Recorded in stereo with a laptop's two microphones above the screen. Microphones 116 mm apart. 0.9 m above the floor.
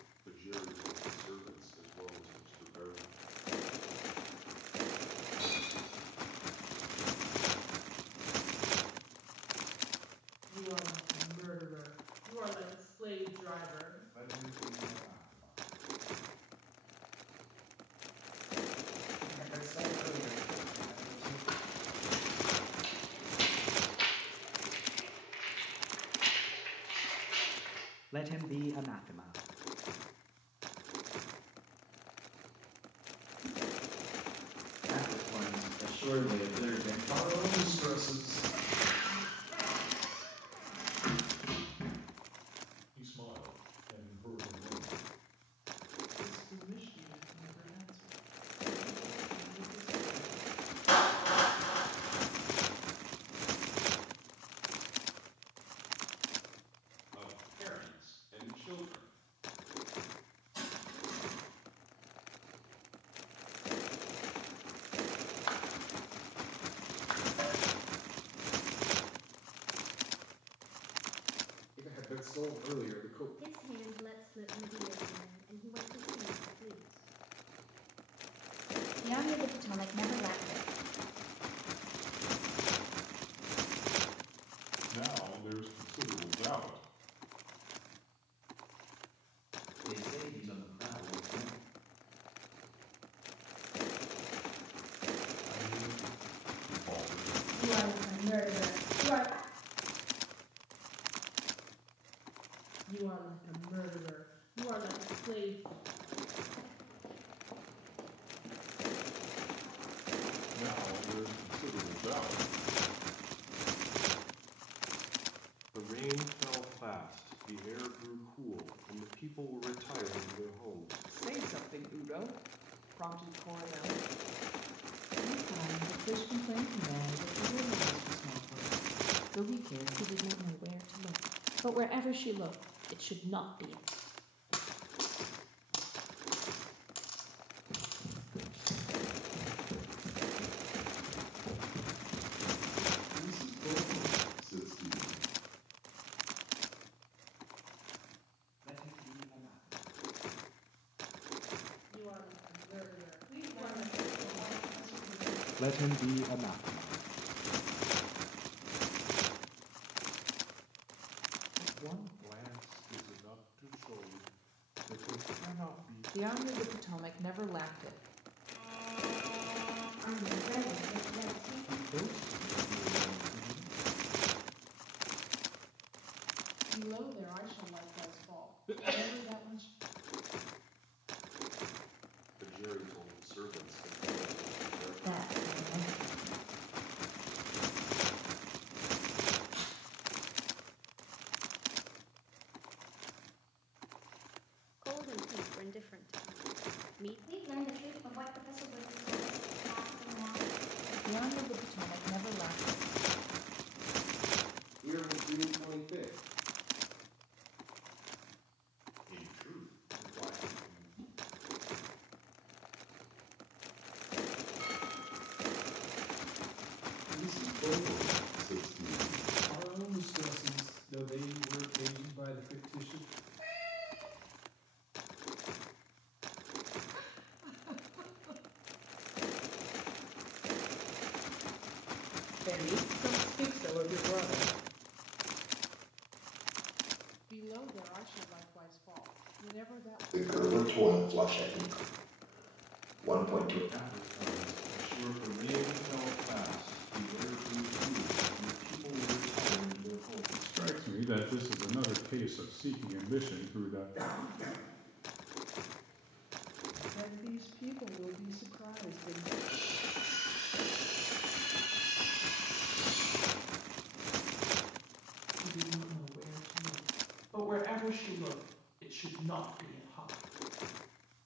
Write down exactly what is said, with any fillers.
for Jerry and his servants, as well as Mister Barrett. You are like a murderer. You are like a slave driver. Like I said earlier, let him be anathema. That was once assuredly a bitter drink. Our own distresses. He smiled, and in further murmur. Mister Mischief never answered. He continued with his story. Of parents and children. If it had been stolen earlier, the coat... His hand let slip Medea's hand, and he went to seize the fleece. The Army of the Potomac never lacked it. Now there's considerable doubt. They say he's on the prowl once more. I mean, he faltered. You are like a murderer. You are... You are like a murderer. You are like a slave. Now there's considerable doubt. The rain fell fast, the air grew cool, and the people were retiring to their homes. Say something, Udo, prompted Coronel. In time, the fish complained to Manny that the river was too small for it, so he cared. He did not know where to look, but wherever she looked, it should not be. Missus Beaumont, said Stephen. Let him be anathema. You are like a murderer. Please let him take the wine also, please. Let him be anathema. But one glance is enough to show that there cannot be... The Army of the Potomac never lacked it. I'm ready for plenty. You boasted, my dear young friend. Below there I shall likewise fall. Remember that much? But Jerry told the servants, as well as Mister Barrett. That's my masterpiece. Cold and heat were indifferent to him. Meat? We've learned the truth of what Professor Woodley told us last semester. The Army of the Potomac never lacked it. Here was June twenty-fifth. In truth, replied Stephen. Missus Beaumont, said Stephen. Our own distresses, though they were occasioned by the fictitious... Fanny, don't speak so of your brother. Below there I shall likewise fall, whenever that... The Gerber flushing. one point two. That was once assured. The rain fell fast, the air grew cool, and the people were retiring to their homes. It strikes me that this is another case of seeking admission through that... And these people will be surprised and... He did not know where to look, but wherever she looked, it should not be in hot.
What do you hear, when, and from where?
0.2 s a man speaking: 40° left (ahead or behind), 2 m; by 3.1 s 15° left (ahead or behind), 3.5 m
5.4 s breaking glass: 15° right (ahead or behind), 4 m
10.5 s a woman speaking: 15° right (ahead or behind), 2 m
14.1 s a man speaking: 20° right (ahead or behind), 5 m
19.2 s a man speaking: 40° left (ahead or behind), 4.5 m
21.5 s footsteps: 50° left (ahead or behind), 2.0 m; by 27.9 s 20° left (ahead or behind), 4 m
28.1 s a man speaking: centre (ahead or behind), 0.6 m
33.4 s a whoosh: 30° right (ahead or behind), 1.2 m
34.9 s a man speaking: 25° right (ahead or behind), 4.5 m
37.1 s a man speaking: 35° right (ahead or behind), 4 m
38.5 s a cupboard door: 20° left (ahead or behind), 0.9 m
43.0 s a man speaking: 60° right (ahead or behind), 3.5 m
46.2 s a woman speaking: 25° left (ahead or behind), 2.5 m
50.9 s a clap: 75° left (ahead or behind), 1.5 m
57.1 s a man speaking: 15° right (ahead or behind), 2.5 m
60.5 s cutlery clinking: 35° left (ahead or behind), 3 m
65.5 s a clap: 40° left (ahead or behind), 0.5 m
67.4 s tapping: 40° right (ahead or behind), 3.5 m
71.8 s a man speaking: 60° left (ahead or behind), 1.8 m
73.4 s a woman speaking: 15° right (ahead or behind), 0.8 m
79.0 s a woman speaking: 35° left (ahead or behind), 0.9 m
84.9 s a man speaking: 55° left (ahead or behind), 1.6 m
89.9 s a man speaking: 30° left (ahead or behind), 3 m
95.5 s a man speaking: 60° left (ahead or behind), 1.8 m
97.5 s a woman speaking: 15° left (ahead or behind), 3.5 m
99.3 s a clink: 55° left (ahead or behind), 1.4 m
102.9 s a woman speaking: 65° left (ahead or behind), 0.8 m
105.7 s footsteps: 60° left (ahead or behind), 1.8 m; by 111.4 s centre (ahead or behind), 4 m
110.5 s a man speaking: 50° right (ahead or behind), 1.1 m
115.7 s a man speaking: 20° left (ahead or behind), 0.9 m
121.1 s a woman speaking: 15° right (ahead or behind), 1.0 m
125.2 s a woman speaking: 25° left (ahead or behind), 1.0 m
130.0 s a woman speaking: 50° right (ahead or behind), 0.6 m
133.9 s a dropped coin: 50° left (ahead or behind), 0.6 m
137.7 s running footsteps: 50° left (ahead or behind), 1.8 m; by 142.9 s centre (ahead or behind), 4 m
143.1 s a man speaking: 55° left (ahead or behind), 3 m
148.6 s a man speaking: 5° right (ahead or behind), 3.5 m
151.9 s a woman speaking: 45° left (ahead or behind), 2.5 m
153.3 s a woman speaking: 15° right (ahead or behind), 4.5 m
155.6 s a man speaking: 50° left (ahead or behind), 0.5 m
161.6 s a man speaking: 25° right (ahead or behind), 0.9 m
166.1 s a woman speaking: 35° right (ahead or behind), 0.8 m
168.5 s a violin: 15° left (ahead or behind), 1.0 m
170.0 s a woman speaking: 35° right (ahead or behind), 2 m
171.7 s a man speaking: 10° right (ahead or behind), 1.1 m
176.7 s a woman speaking: 45° right (ahead or behind), 1.2 m
178.7 s a sneeze: 10° left (ahead or behind), 0.9 m
182.4 s a man speaking: 30° left (ahead or behind), 1.8 m
185.0 s a woman speaking: 45° right (ahead or behind), 1.1 m
189.5 s tearing paper: 65° right (ahead or behind), 0.8 m
194.8 s a woman speaking: centre (ahead or behind), 0.6 m
197.3 s a woman speaking: 10° left (ahead or behind), 3 m
201.1 s a woman speaking: 40° left (ahead or behind), 1.1 m
204.8 s a man speaking: 65° right (ahead or behind), 1.5 m
209.1 s a man speaking: 45° left (ahead or behind), 3 m
211.0 s a whoosh: 65° right (ahead or behind), 2 m
214.6 s a bell: 30° right (ahead or behind), 4 m
217.1 s a man speaking: 70° right (ahead or behind), 1.8 m
219.5 s a man speaking: 80° left, 1.4 m
223.1 s a cat meowing: 55° right (ahead or behind), 3.5 m
226.9 s a giggle: 35° right (ahead or behind), 1.1 m
232.5 s a woman speaking: 15° left (ahead or behind), 0.8 m
237.3 s a woman speaking: 40° left (ahead or behind), 0.7 m
240.1 s a toilet flushing: 45° right (ahead or behind), 1.1 m
243.7 s a man speaking: centre (ahead or behind), 4 m
245.2 s a man speaking: 60° right (ahead or behind), 2.5 m
250.3 s a man speaking: 35° right (ahead or behind), 0.8 m
253.9 s a cough: 45° left (ahead or behind), 2.5 m
256.9 s a woman speaking: 60° left (ahead or behind), 1.5 m
259.4 s cutlery clinking: 70° left (ahead or behind), 1.5 m
265.4 s a woman speaking: 20° left (ahead or behind), 3 m